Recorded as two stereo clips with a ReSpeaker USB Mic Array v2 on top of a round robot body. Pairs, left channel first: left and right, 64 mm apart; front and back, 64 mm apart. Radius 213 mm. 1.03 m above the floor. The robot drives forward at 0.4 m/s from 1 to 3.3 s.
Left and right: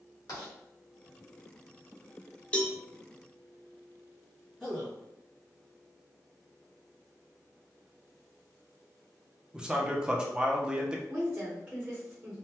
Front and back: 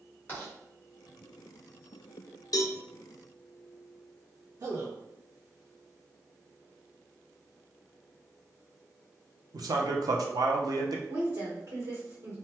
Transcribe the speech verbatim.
Usanga clutched wildly at the Wisdom consists in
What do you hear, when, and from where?
0.3 s writing: 60° left, 1.8 m
2.5 s a cowbell: 20° left, 0.6 m
4.6 s a man speaking: straight behind, 1.0 m
9.5 s a man speaking: 165° right, 0.7 m
11.1 s a woman speaking: 155° right, 1.7 m